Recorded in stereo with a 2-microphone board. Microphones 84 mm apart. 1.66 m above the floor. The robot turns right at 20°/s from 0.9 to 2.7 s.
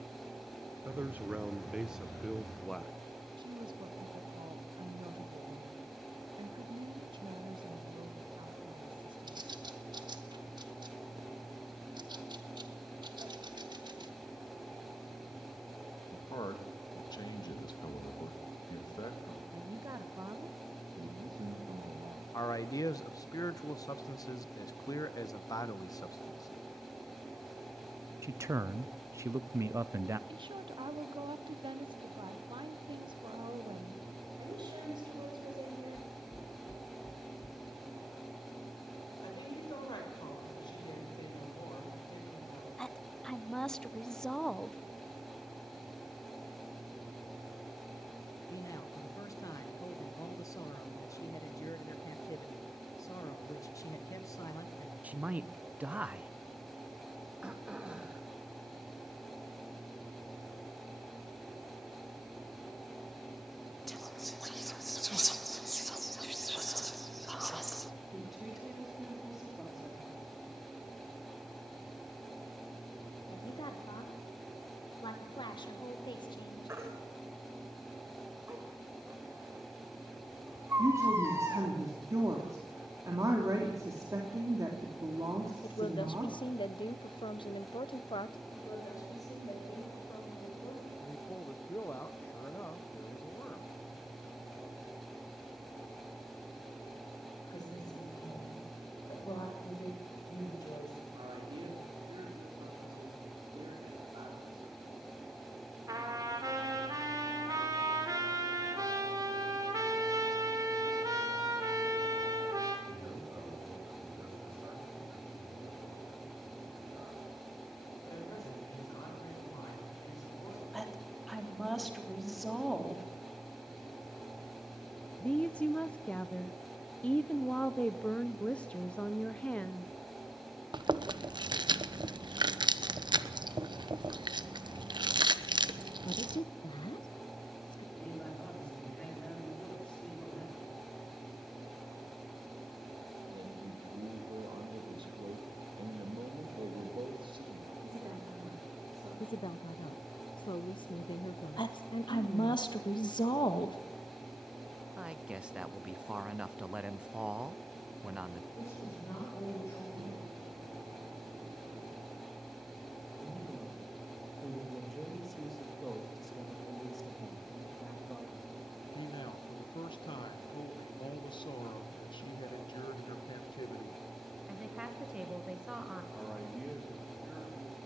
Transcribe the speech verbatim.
Feathers around the base of bill flat. Two is what people call a notable wing and could mean its nose and bill without a large beak. What part of changing this color report is that from? Well, you got it, Father. It seems familiar. Our ideas of spiritual substances as clear as a bodily substance. She turned. She looked me up and down. Be sure I will go up to Venice to buy fine things for our wedding. Are you sure Mister Elizabeth is here? I think it's all right, Paula, if she's here to say no more. But I must resolve. Now, for the first time, told him all the sorrow that she had endured in her captivity, sorrow which she had kept silent and... She might die. He two tablespoonfuls of butter. Have you got it, Father? Like a flash, her whole face changed. You told me this honey was yours. Am I right in suspecting that it belongs to someone else? It will thus be seen that Dew performs an important part. It will thus be seen that Dew performs an important part. When he pulled his bill out, sure enough, there was a worm. Christmas Eve came. The clock ended. We rejoiced. Our ideas of spiritual substances as clear as a bodily substance. Their present is an odd frame of mind and is supposed. But I must resolve. These you must gather, even while they burn blisters on your hand. What is it that? Any of my daughters can hang around in the woods, see what will happen. Then he drew her under his cloak, and in a moment they were both seen. Isabel got up. So Isabel got up, slowly smoothing her brow. But and I must resolve. I guess that will be far enough to let him fall, went on the... This was not old Troy. In he glode, through the luxurious use of clothes discovered her least of all, in the back garden. He now, for the first time, told me all the sorrow that she had endured in her captivity. As they passed the table, they saw on our ideas of spiritual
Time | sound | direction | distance
0.8 | a man speaking | 30° right | 0.9 m
3.4 | a woman speaking | 70° right (ahead or behind) | 1.7 m
9.3 | a bird | 65° right (ahead or behind) | 1.5 m
16.1 | a man speaking | 60° left (ahead or behind) | 2.5 m
19.5 | a woman speaking | 40° right (ahead or behind) | 1.3 m
21.0 | a man speaking | 55° right (ahead or behind) | 1.5 m
22.3 | a man speaking | 45° left (ahead or behind) | 0.8 m
28.2 | a man speaking | 35° right (ahead or behind) | 0.7 m
30.3 | a woman speaking | 75° right (ahead or behind) | 1.3 m
34.4 | a woman speaking | 65° right (ahead or behind) | 7.5 m
35.9 | knocking | 70° left (ahead or behind) | 6 m
39.2 | a woman speaking | 65° left (ahead or behind) | 6.5 m
42.8 | a woman speaking | 10° left (ahead or behind) | 0.6 m
48.5 | a man speaking | 45° left (ahead or behind) | 1.3 m
55.0 | a man speaking | 15° right (ahead or behind) | 0.6 m
57.4 | throat clearing | 15° right (ahead or behind) | 2 m
63.9 | whispering | centre (ahead or behind) | 0.8 m
68.1 | a woman speaking | 5° right (ahead or behind) | 3.5 m
73.3 | a woman speaking | 70° left (ahead or behind) | 3.5 m
76.7 | a baby crying | 30° right (ahead or behind) | 3.5 m
80.8 | a woman speaking | 40° right (ahead or behind) | 3 m
85.6 | a woman speaking | 80° left | 0.9 m
88.5 | a woman speaking | 45° left (ahead or behind) | 8.5 m
91.0 | a man speaking | 30° left (ahead or behind) | 0.8 m
97.4 | a woman speaking | 55° left (ahead or behind) | 9 m
101.1 | a man speaking | 70° right (ahead or behind) | 4 m
105.9 | a trumpet | 45° right (ahead or behind) | 4 m
112.9 | a man speaking | 30° right (ahead or behind) | 10 m
118.1 | a man speaking | 45° left (ahead or behind) | 5 m
120.7 | a woman speaking | centre (ahead or behind) | 3.5 m
125.2 | a woman speaking | 15° left (ahead or behind) | 0.6 m
130.7 | chewing | 65° right (ahead or behind) | 0.9 m
136.1 | a woman speaking | 65° left (ahead or behind) | 0.9 m
137.9 | a man speaking | 10° left (ahead or behind) | 5 m
143.3 | a man speaking | 80° right | 3 m
147.8 | a woman speaking | 45° right (ahead or behind) | 4 m
149.2 | a woman speaking | 80° left | 0.6 m
151.6 | a woman speaking | 70° left (ahead or behind) | 1.7 m
155.0 | a man speaking | 15° right (ahead or behind) | 0.6 m
158.6 | a woman speaking | 35° left (ahead or behind) | 6.5 m
159.9 | a microwave | 80° right | 4 m
163.2 | a man speaking | centre (ahead or behind) | 3 m
168.9 | a man speaking | 75° left (ahead or behind) | 1.8 m
174.5 | a woman speaking | 10° right (ahead or behind) | 1.6 m
176.1 | a man speaking | centre (ahead or behind) | 2.5 m